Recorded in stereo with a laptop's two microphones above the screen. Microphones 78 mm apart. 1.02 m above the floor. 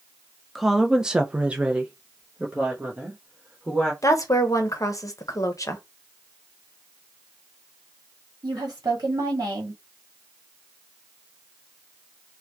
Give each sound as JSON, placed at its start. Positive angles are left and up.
{"t": 0.6, "sound": "a woman speaking", "side_deg": 0, "distance_m": 0.6}
{"t": 4.0, "sound": "a woman speaking", "side_deg": 45, "distance_m": 0.8}
{"t": 8.4, "sound": "a woman speaking", "side_deg": -60, "distance_m": 1.1}